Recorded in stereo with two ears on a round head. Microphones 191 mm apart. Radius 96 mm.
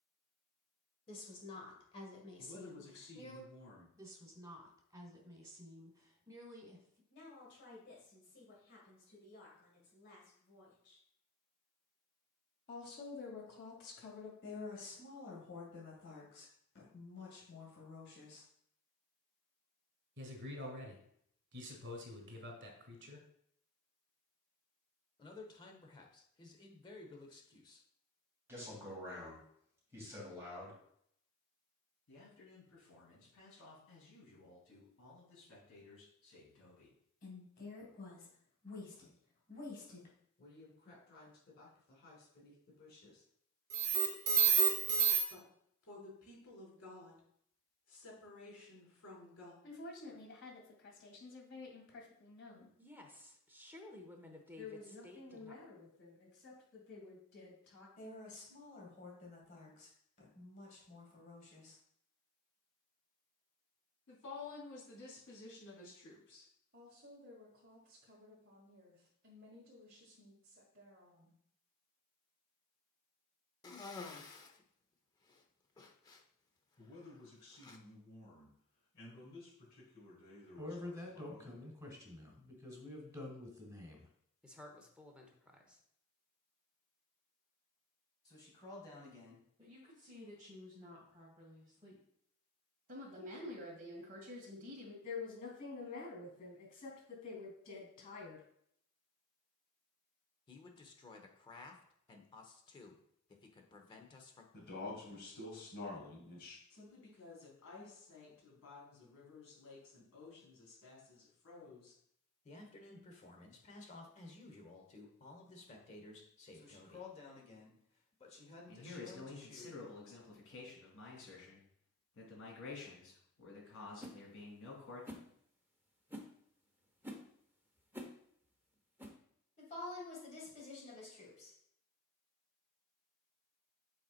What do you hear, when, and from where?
1.1 s a woman speaking: 25° left (ahead or behind), 1.8 m
2.4 s a man speaking: 60° left (ahead or behind), 4 m
4.0 s a woman speaking: 15° right (ahead or behind), 1.4 m
7.1 s a woman speaking: 55° left (ahead or behind), 2.5 m
12.7 s a woman speaking: 50° left (ahead or behind), 2 m
14.4 s a woman speaking: 60° left (ahead or behind), 2 m
20.2 s a man speaking: 55° right (ahead or behind), 1.8 m
25.2 s a man speaking: 20° left (ahead or behind), 1.1 m
28.5 s a man speaking: 10° right (ahead or behind), 3 m
32.1 s a man speaking: 65° left (ahead or behind), 3.5 m
37.2 s a woman speaking: 45° left (ahead or behind), 3.5 m
40.4 s a woman speaking: 50° left (ahead or behind), 3.5 m
43.7 s an alarm: 45° right (ahead or behind), 2.0 m
45.3 s a woman speaking: 75° left (ahead or behind), 4 m
49.6 s a woman speaking: 55° left (ahead or behind), 2 m
52.8 s a woman speaking: 10° right (ahead or behind), 0.9 m
54.6 s a woman speaking: 60° left (ahead or behind), 3 m
58.0 s a woman speaking: 40° left (ahead or behind), 2.5 m
64.1 s a woman speaking: 65° left (ahead or behind), 4 m
66.7 s a woman speaking: 45° right (ahead or behind), 1.7 m
73.6 s a cough: 20° left (ahead or behind), 0.7 m
76.8 s a man speaking: 50° left (ahead or behind), 4.5 m
80.6 s a man speaking: 10° right (ahead or behind), 1.3 m
84.4 s a man speaking: 5° right (ahead or behind), 0.9 m
88.2 s a man speaking: 20° left (ahead or behind), 2.5 m
89.6 s a woman speaking: 20° right (ahead or behind), 2.0 m
92.9 s a woman speaking: 40° right (ahead or behind), 1.9 m
95.0 s a woman speaking: 40° left (ahead or behind), 4 m
100.5 s a man speaking: 20° left (ahead or behind), 0.8 m
104.5 s a man speaking: 50° left (ahead or behind), 2.5 m
106.7 s a woman speaking: 70° left (ahead or behind), 3.5 m
112.5 s a man speaking: 35° left (ahead or behind), 1.4 m
116.5 s a man speaking: 30° left (ahead or behind), 1.6 m
118.7 s a man speaking: 70° left (ahead or behind), 3 m
124.0 s a whoosh: 10° right (ahead or behind), 0.7 m
129.6 s a woman speaking: 35° left (ahead or behind), 2.5 m